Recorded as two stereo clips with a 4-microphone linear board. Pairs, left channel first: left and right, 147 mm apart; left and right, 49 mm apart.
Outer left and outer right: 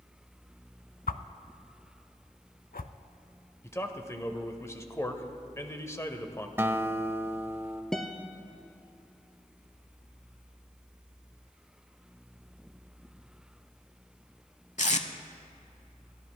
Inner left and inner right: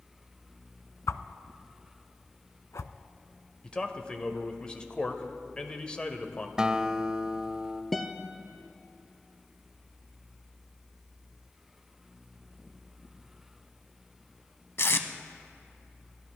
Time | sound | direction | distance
1.1 | a whoosh | 85° left | 0.5 m
3.6 | a man speaking | 20° left (ahead or behind) | 0.9 m
6.6 | a guitar | 15° right (ahead or behind) | 0.5 m
7.9 | a guitar | 5° left (ahead or behind) | 1.0 m
14.8 | tape being pulled | 55° left (ahead or behind) | 0.7 m